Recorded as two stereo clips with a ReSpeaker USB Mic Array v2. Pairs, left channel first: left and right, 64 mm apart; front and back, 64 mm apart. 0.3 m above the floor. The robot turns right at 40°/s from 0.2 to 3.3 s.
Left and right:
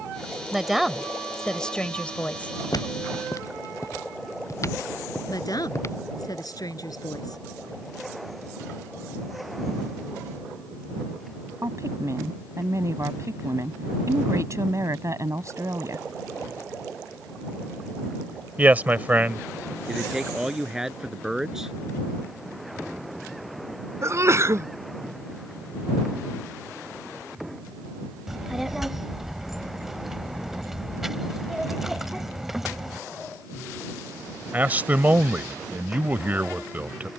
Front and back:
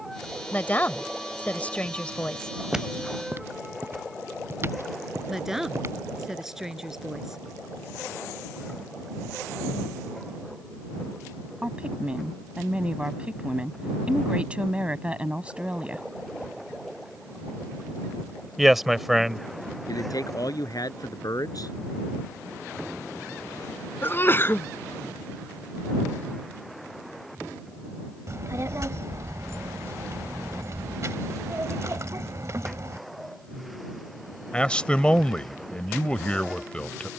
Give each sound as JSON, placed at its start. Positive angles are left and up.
{"t": 0.5, "sound": "a woman speaking", "azimuth_deg": -15}
{"t": 2.7, "sound": "footsteps", "azimuth_deg": 100}
{"t": 5.3, "sound": "a woman speaking", "azimuth_deg": 95}
{"t": 11.6, "sound": "a woman speaking", "azimuth_deg": -110}
{"t": 18.6, "sound": "a man speaking", "azimuth_deg": -95}
{"t": 19.9, "sound": "a man speaking", "azimuth_deg": -10}
{"t": 24.0, "sound": "a sneeze", "azimuth_deg": -50}
{"t": 28.3, "sound": "a child speaking", "azimuth_deg": -175}
{"t": 34.5, "sound": "a man speaking", "azimuth_deg": -55}